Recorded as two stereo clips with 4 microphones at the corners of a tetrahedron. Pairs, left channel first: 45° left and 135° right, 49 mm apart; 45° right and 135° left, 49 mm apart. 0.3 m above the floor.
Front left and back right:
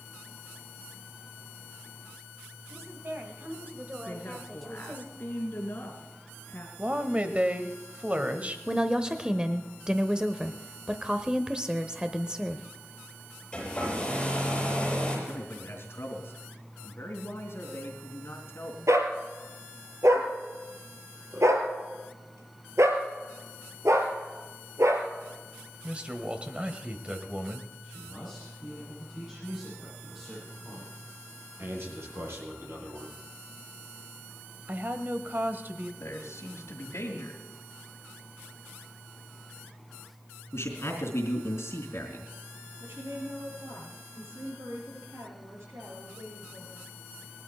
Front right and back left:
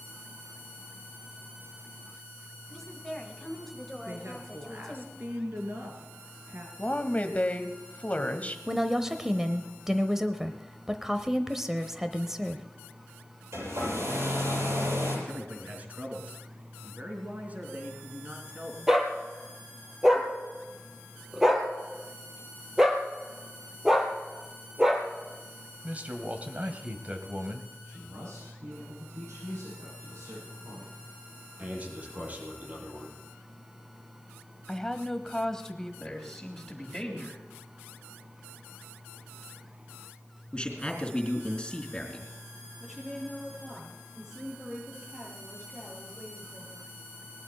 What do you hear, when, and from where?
2.7 s a woman speaking: 130° right, 3 m; by 5.0 s 25° left, 1.6 m
4.0 s a woman speaking: 90° left, 3.5 m
6.8 s a woman speaking: 85° right, 1.2 m
8.7 s a woman speaking: 160° right, 0.9 m
13.5 s a hair dryer: 120° left, 7 m
15.3 s a man speaking: 80° left, 3.5 m
18.9 s a dog barking: 145° right, 2 m
25.8 s a man speaking: 175° left, 1.7 m
27.8 s a man speaking: 145° left, 9.5 m
31.6 s a man speaking: 165° right, 7 m
34.7 s a woman speaking: 120° right, 1.2 m
36.0 s a man speaking: 40° left, 4 m
40.5 s a man speaking: 25° left, 4 m
42.8 s a woman speaking: 145° right, 7.5 m